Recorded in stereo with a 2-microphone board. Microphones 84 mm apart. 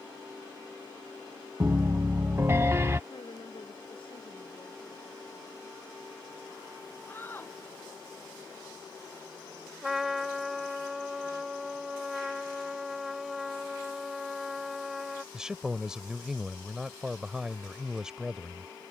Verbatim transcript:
The shipowners of New England were not far behind their English brethren.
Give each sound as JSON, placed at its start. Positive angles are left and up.
{"t": 1.6, "sound": "a piano", "side_deg": -30}
{"t": 3.1, "sound": "a woman speaking", "side_deg": 80}
{"t": 7.1, "sound": "a shout", "side_deg": 25}
{"t": 9.8, "sound": "a trumpet", "side_deg": 0}
{"t": 15.3, "sound": "a man speaking", "side_deg": -10}